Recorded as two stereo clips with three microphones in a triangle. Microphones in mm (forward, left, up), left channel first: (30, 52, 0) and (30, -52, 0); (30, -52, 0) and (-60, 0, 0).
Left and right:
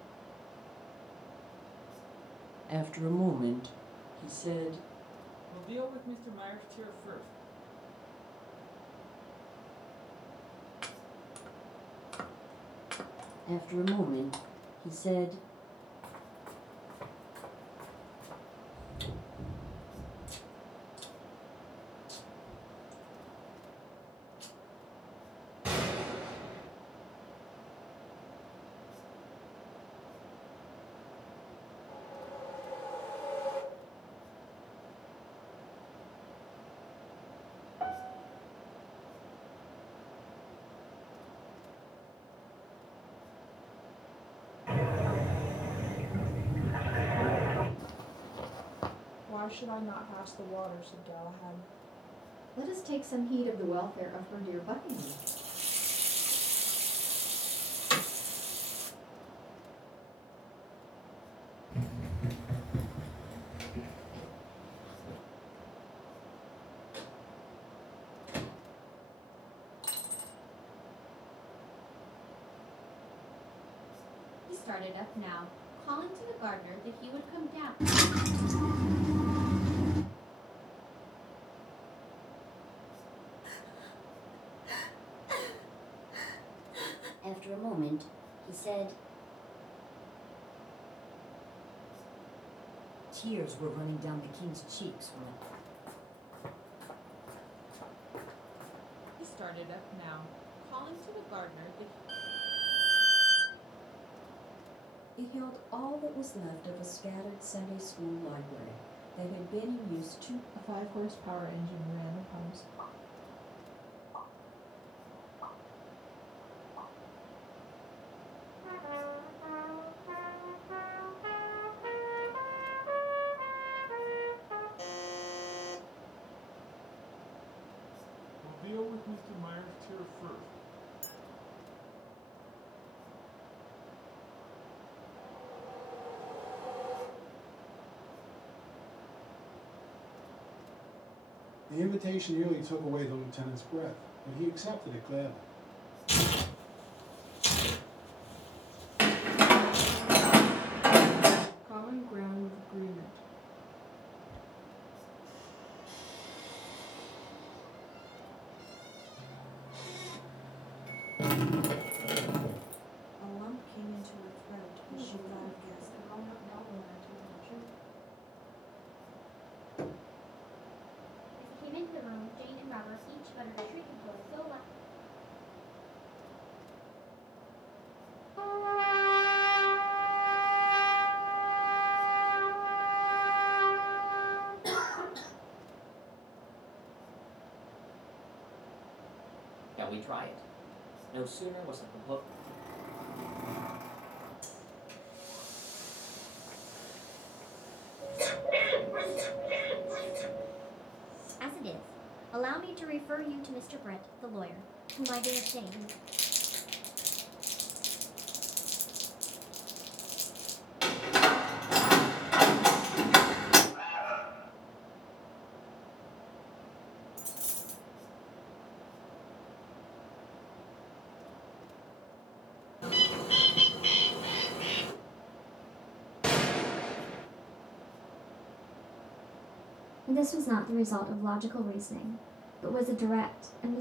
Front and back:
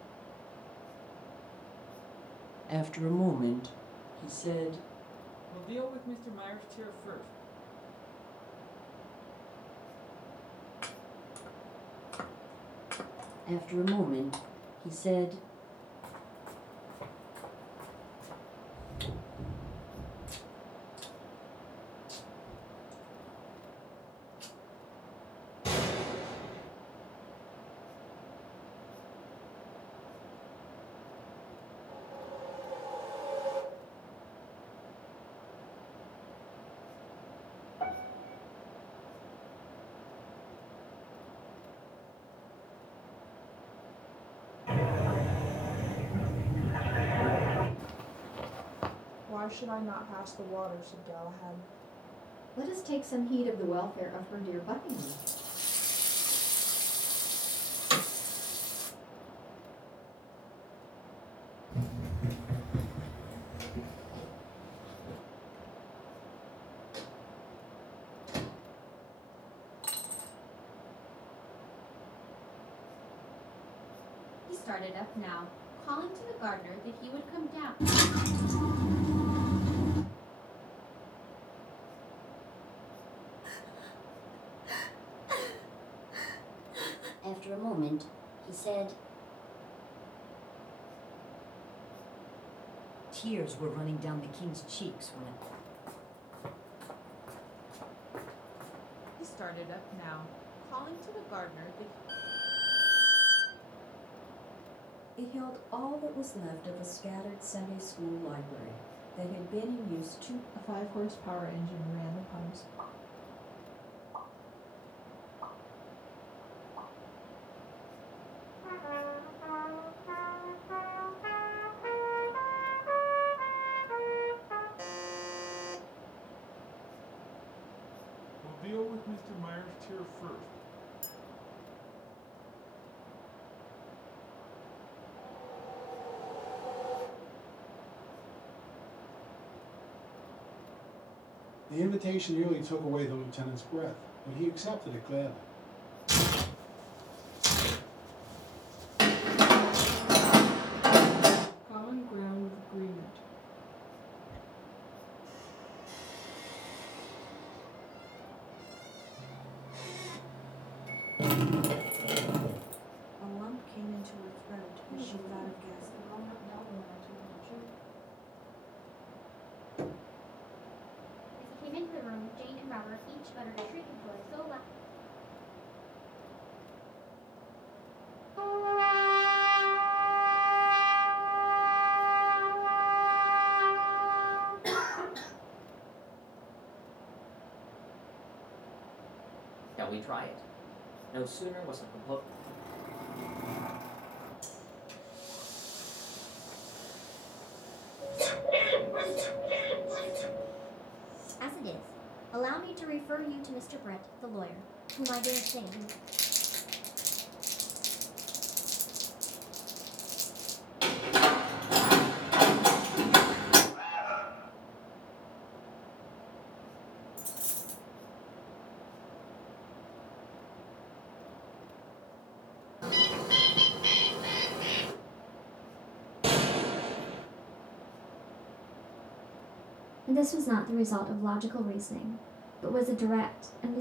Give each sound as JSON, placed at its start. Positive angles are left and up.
{"t": 2.7, "sound": "a woman speaking", "azimuth_deg": -150, "distance_m": 0.5}
{"t": 5.5, "sound": "a man speaking", "azimuth_deg": -65, "distance_m": 1.4}
{"t": 10.8, "sound": "chopping", "azimuth_deg": -10, "distance_m": 0.8}
{"t": 13.5, "sound": "a woman speaking", "azimuth_deg": 50, "distance_m": 0.7}
{"t": 16.0, "sound": "footsteps", "azimuth_deg": -15, "distance_m": 3.0}
{"t": 18.7, "sound": "chewing", "azimuth_deg": 75, "distance_m": 1.8}
{"t": 25.6, "sound": "a gunshot", "azimuth_deg": -15, "distance_m": 3.0}
{"t": 31.9, "sound": "a whoosh", "azimuth_deg": 160, "distance_m": 1.6}
{"t": 37.8, "sound": "a piano", "azimuth_deg": -20, "distance_m": 2.5}
{"t": 44.7, "sound": "breathing", "azimuth_deg": -20, "distance_m": 1.8}
{"t": 47.8, "sound": "a zipper", "azimuth_deg": 45, "distance_m": 0.6}
{"t": 49.3, "sound": "a woman speaking", "azimuth_deg": 95, "distance_m": 1.1}
{"t": 52.6, "sound": "a woman speaking", "azimuth_deg": -60, "distance_m": 1.8}
{"t": 54.9, "sound": "a running tap", "azimuth_deg": -80, "distance_m": 0.7}
{"t": 57.9, "sound": "hammering", "azimuth_deg": 130, "distance_m": 1.7}
{"t": 61.7, "sound": "running footsteps", "azimuth_deg": 170, "distance_m": 1.4}
{"t": 65.5, "sound": "a squeak", "azimuth_deg": -130, "distance_m": 0.9}
{"t": 66.9, "sound": "a microwave", "azimuth_deg": -160, "distance_m": 0.8}
{"t": 69.8, "sound": "a dropped coin", "azimuth_deg": 40, "distance_m": 1.0}
{"t": 74.5, "sound": "a woman speaking", "azimuth_deg": -80, "distance_m": 2.0}
{"t": 77.8, "sound": "a splash", "azimuth_deg": -5, "distance_m": 1.0}
{"t": 83.4, "sound": "crying", "azimuth_deg": 110, "distance_m": 1.6}
{"t": 87.2, "sound": "a woman speaking", "azimuth_deg": -15, "distance_m": 2.5}
{"t": 93.1, "sound": "a man speaking", "azimuth_deg": -110, "distance_m": 0.9}
{"t": 95.4, "sound": "footsteps", "azimuth_deg": 15, "distance_m": 1.6}
{"t": 99.2, "sound": "a woman speaking", "azimuth_deg": -85, "distance_m": 0.7}
{"t": 102.1, "sound": "a violin", "azimuth_deg": 0, "distance_m": 0.8}
{"t": 105.2, "sound": "a woman speaking", "azimuth_deg": 40, "distance_m": 1.6}
{"t": 110.5, "sound": "a woman speaking", "azimuth_deg": -80, "distance_m": 0.7}
{"t": 112.8, "sound": "a pop", "azimuth_deg": 120, "distance_m": 1.7}
{"t": 118.6, "sound": "a trumpet", "azimuth_deg": -80, "distance_m": 0.9}
{"t": 124.8, "sound": "a buzzer", "azimuth_deg": 80, "distance_m": 0.7}
{"t": 128.4, "sound": "a man speaking", "azimuth_deg": -115, "distance_m": 1.1}
{"t": 131.0, "sound": "a clink", "azimuth_deg": 115, "distance_m": 0.8}
{"t": 135.2, "sound": "a whoosh", "azimuth_deg": -20, "distance_m": 1.6}
{"t": 141.7, "sound": "a man speaking", "azimuth_deg": -35, "distance_m": 1.8}
{"t": 146.1, "sound": "tearing paper", "azimuth_deg": 95, "distance_m": 0.7}
{"t": 149.0, "sound": "a door slam", "azimuth_deg": -160, "distance_m": 0.8}
{"t": 151.6, "sound": "a woman speaking", "azimuth_deg": -25, "distance_m": 1.0}
{"t": 154.3, "sound": "a squeak", "azimuth_deg": 90, "distance_m": 1.8}
{"t": 159.2, "sound": "a microwave", "azimuth_deg": -10, "distance_m": 3.0}
{"t": 161.2, "sound": "dripping", "azimuth_deg": 130, "distance_m": 0.9}
{"t": 163.2, "sound": "a woman speaking", "azimuth_deg": 75, "distance_m": 2.0}
{"t": 164.9, "sound": "a woman speaking", "azimuth_deg": -20, "distance_m": 1.9}
{"t": 169.8, "sound": "knocking", "azimuth_deg": 140, "distance_m": 0.8}
{"t": 171.4, "sound": "a woman speaking", "azimuth_deg": -105, "distance_m": 1.6}
{"t": 173.6, "sound": "a snare drum", "azimuth_deg": 145, "distance_m": 0.6}
{"t": 178.4, "sound": "a trumpet", "azimuth_deg": 120, "distance_m": 0.8}
{"t": 184.6, "sound": "a cough", "azimuth_deg": 45, "distance_m": 1.3}
{"t": 189.8, "sound": "a man speaking", "azimuth_deg": -85, "distance_m": 1.3}
{"t": 192.3, "sound": "a zipper", "azimuth_deg": -25, "distance_m": 2.5}
{"t": 194.4, "sound": "breathing", "azimuth_deg": -20, "distance_m": 1.9}
{"t": 201.4, "sound": "a woman speaking", "azimuth_deg": -20, "distance_m": 0.8}
{"t": 204.9, "sound": "crumpling", "azimuth_deg": 95, "distance_m": 0.8}
{"t": 210.8, "sound": "a door slam", "azimuth_deg": -175, "distance_m": 1.5}
{"t": 213.7, "sound": "an alarm", "azimuth_deg": 10, "distance_m": 1.6}
{"t": 217.2, "sound": "a dropped coin", "azimuth_deg": -5, "distance_m": 2.5}
{"t": 222.8, "sound": "a bird", "azimuth_deg": 100, "distance_m": 1.0}
{"t": 226.2, "sound": "a gunshot", "azimuth_deg": 170, "distance_m": 0.6}
{"t": 230.1, "sound": "a woman speaking", "azimuth_deg": -150, "distance_m": 0.7}